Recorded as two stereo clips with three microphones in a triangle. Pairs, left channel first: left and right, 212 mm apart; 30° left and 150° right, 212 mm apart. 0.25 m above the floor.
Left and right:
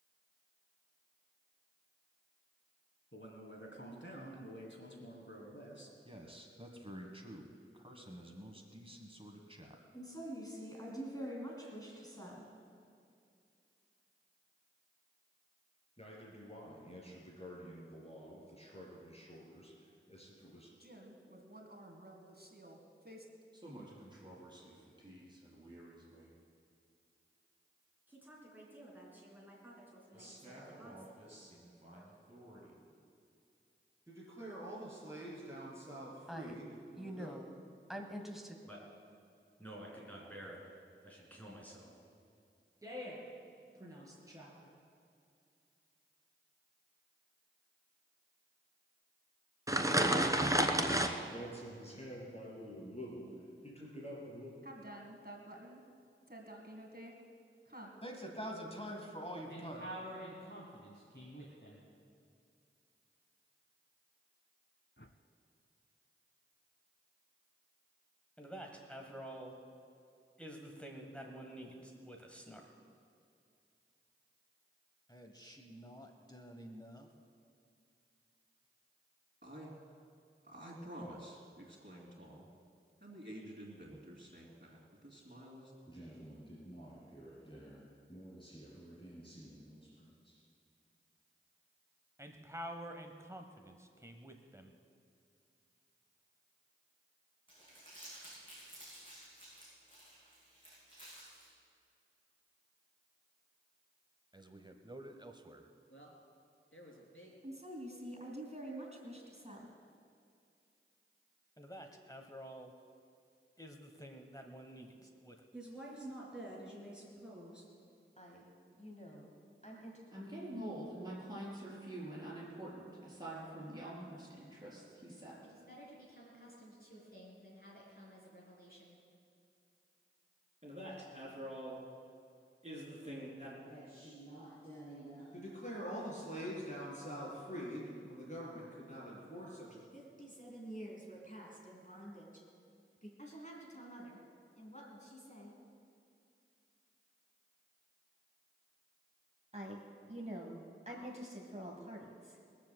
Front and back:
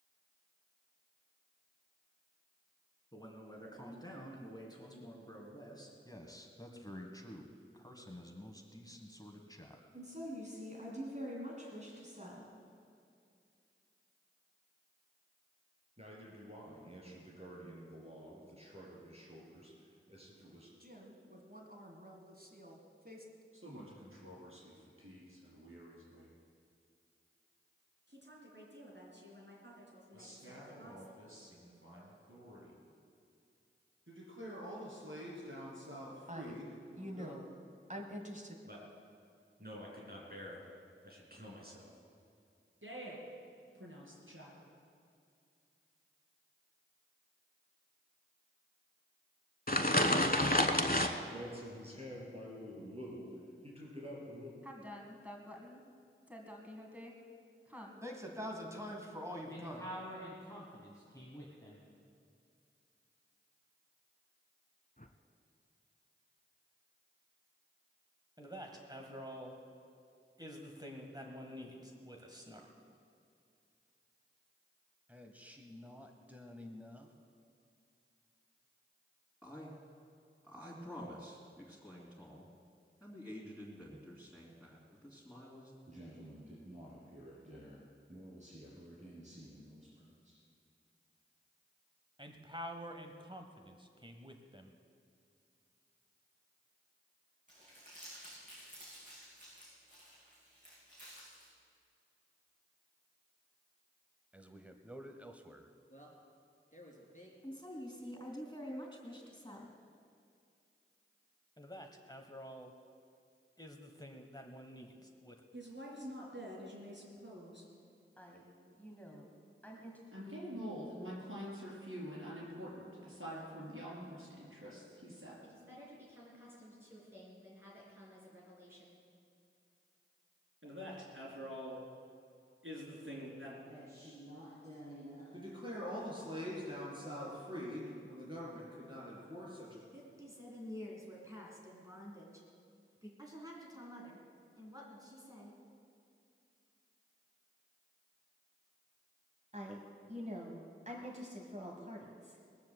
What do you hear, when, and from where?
3.1 s a man speaking: 100° left, 3 m
6.0 s a man speaking: 40° right, 1.3 m
9.9 s a woman speaking: 160° left, 2.5 m
16.0 s a man speaking: 150° left, 4 m
20.8 s a woman speaking: 115° right, 2 m
23.5 s a man speaking: 160° right, 5.5 m
28.1 s a woman speaking: 170° right, 3.5 m
30.1 s a man speaking: 150° right, 6 m
34.1 s a man speaking: 165° right, 4 m
36.3 s a woman speaking: straight behind, 1.3 m
38.6 s a man speaking: 170° left, 4 m
42.8 s a woman speaking: 165° right, 4.5 m
49.7 s crumpling: 15° right, 0.9 m
51.2 s a man speaking: 150° left, 5 m
54.6 s a woman speaking: 70° right, 2 m
58.0 s a man speaking: 140° left, 2 m
59.5 s a man speaking: 100° left, 2 m
65.0 s a whoosh: 75° left, 0.8 m
68.4 s a man speaking: 170° left, 1.6 m
75.1 s a man speaking: 135° left, 1.0 m
79.4 s a man speaking: 60° right, 2.5 m
85.9 s a man speaking: 155° left, 4.5 m
92.2 s a man speaking: 145° right, 1.0 m
97.5 s crumpling: 155° left, 7 m
104.3 s a man speaking: 75° right, 1.0 m
105.9 s a man speaking: 80° left, 3 m
107.4 s a woman speaking: 40° right, 3 m
111.6 s a man speaking: 55° left, 1.0 m
115.5 s a woman speaking: 175° right, 4 m
118.2 s a woman speaking: 105° left, 1.7 m
120.1 s a woman speaking: 160° right, 5.5 m
125.4 s a woman speaking: 130° left, 3.5 m
130.6 s a man speaking: 145° right, 4 m
133.7 s a man speaking: 150° left, 6 m
135.3 s a man speaking: 145° left, 5.5 m
139.9 s a woman speaking: 135° left, 3 m
143.2 s a woman speaking: 140° left, 3 m
149.5 s a woman speaking: 125° right, 1.5 m